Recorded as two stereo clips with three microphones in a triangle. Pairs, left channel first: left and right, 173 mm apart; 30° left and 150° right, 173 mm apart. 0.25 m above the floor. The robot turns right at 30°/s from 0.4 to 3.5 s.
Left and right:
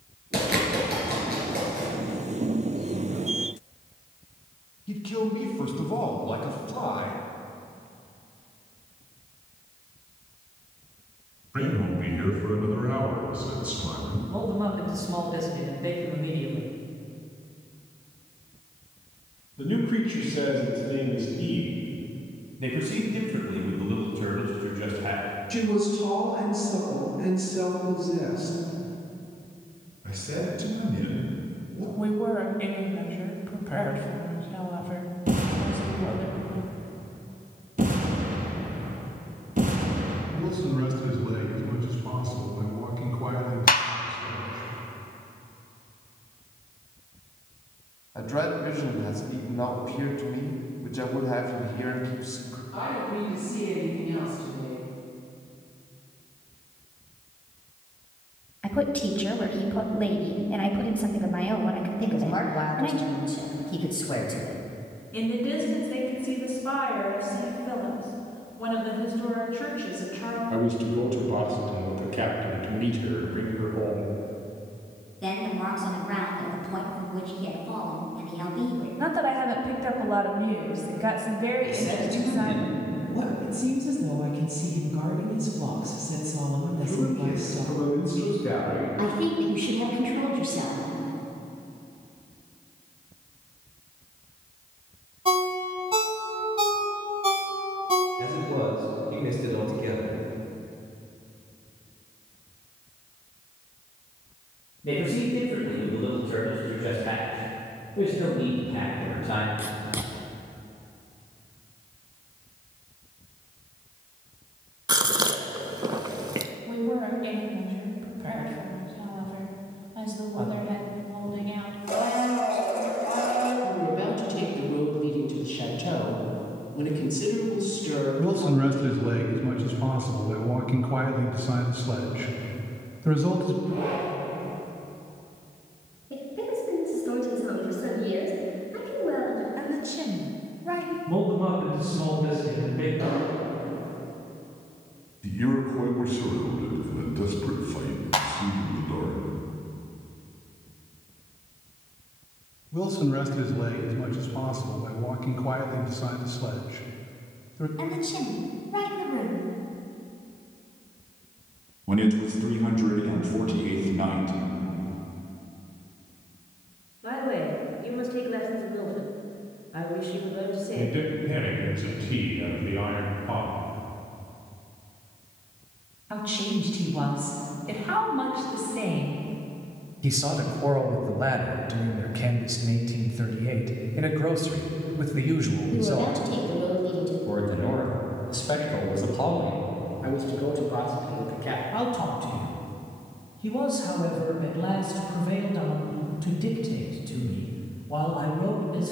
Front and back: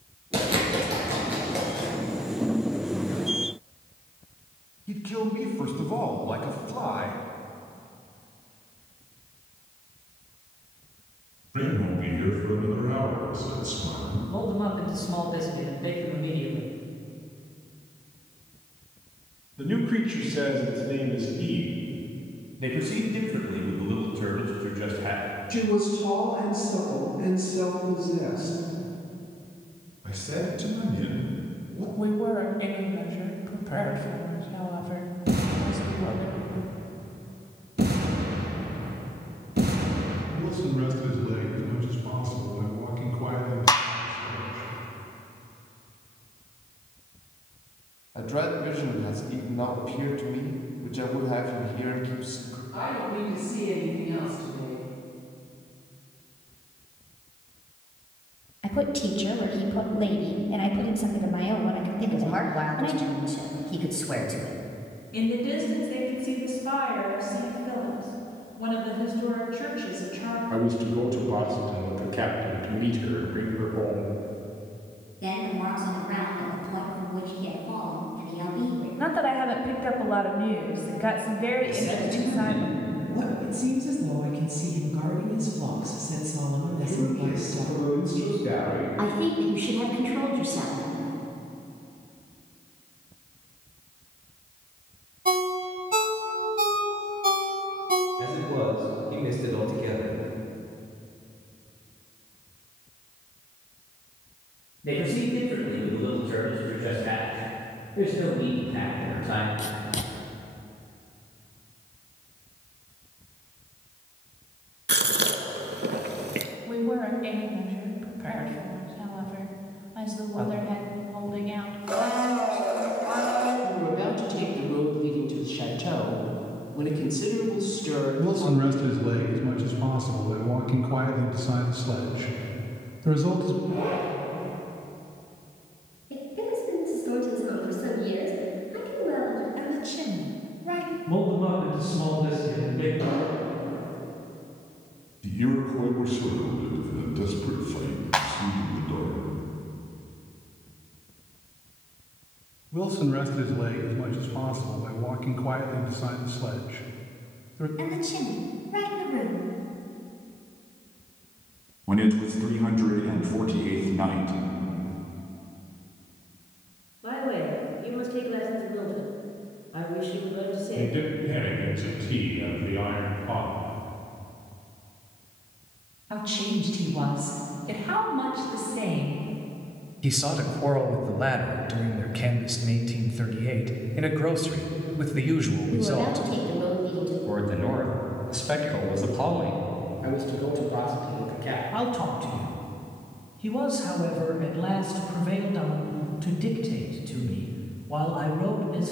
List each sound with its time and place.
0.3 s a bird: 95° right, 3.5 m; by 1.9 s 50° right, 3.5 m
4.9 s a man speaking: 95° left, 1.0 m
11.5 s a man speaking: 170° right, 2.5 m
14.3 s a man speaking: 30° right, 1.7 m
19.6 s a man speaking: 125° left, 1.5 m
22.6 s a man speaking: 115° right, 1.3 m
25.5 s a woman speaking: straight ahead, 3.5 m
30.0 s a man speaking: 95° right, 3 m
32.0 s a woman speaking: 30° left, 1.2 m
35.3 s an explosion: 130° right, 1.5 m
40.3 s a man speaking: 150° right, 2 m
43.7 s a gunshot: 90° left, 0.6 m
48.1 s a man speaking: 35° left, 1.3 m
52.7 s a woman speaking: 35° left, 3.5 m
58.6 s a woman speaking: 15° left, 1.1 m
62.0 s a woman speaking: 110° left, 1.2 m
65.1 s a woman speaking: 15° left, 3 m
70.5 s a man speaking: 90° right, 2 m
75.2 s a woman speaking: straight ahead, 3.5 m
79.0 s a woman speaking: 40° right, 1.1 m
81.6 s a man speaking: 45° left, 3.5 m
83.4 s a woman speaking: 130° right, 1.2 m
86.7 s a man speaking: 15° left, 2.5 m
89.0 s a woman speaking: 75° right, 2.5 m
95.2 s a ringtone: 140° right, 0.8 m
98.2 s a man speaking: 105° right, 2.5 m
104.8 s a man speaking: 40° left, 3 m
109.6 s writing: 15° right, 0.5 m
114.9 s a gasp: 160° right, 0.5 m
116.7 s a woman speaking: 70° right, 1.7 m
121.9 s a blender: 125° left, 1.4 m
123.6 s a woman speaking: 85° left, 1.9 m
128.2 s a man speaking: 160° right, 1.2 m
133.7 s a zipper: 15° right, 3.5 m
136.1 s a woman speaking: 20° left, 3 m
139.6 s a woman speaking: 160° right, 1.5 m
141.1 s a man speaking: 15° right, 1.7 m
143.0 s an explosion: 20° right, 3.5 m
145.2 s a man speaking: 20° left, 1.7 m
148.1 s a clap: 110° left, 1.0 m
152.7 s a man speaking: 85° left, 0.9 m
157.8 s a woman speaking: 40° left, 1.4 m
161.9 s a man speaking: 75° right, 1.7 m
167.0 s a woman speaking: 75° left, 2.5 m
170.8 s a man speaking: 30° right, 3.5 m
176.1 s a woman speaking: 160° right, 1.2 m
180.0 s a man speaking: 65° right, 1.0 m
185.7 s a woman speaking: 130° left, 1.3 m
187.3 s a man speaking: 125° left, 1.4 m
190.0 s a man speaking: 20° left, 2.5 m
191.7 s a man speaking: 105° left, 1.7 m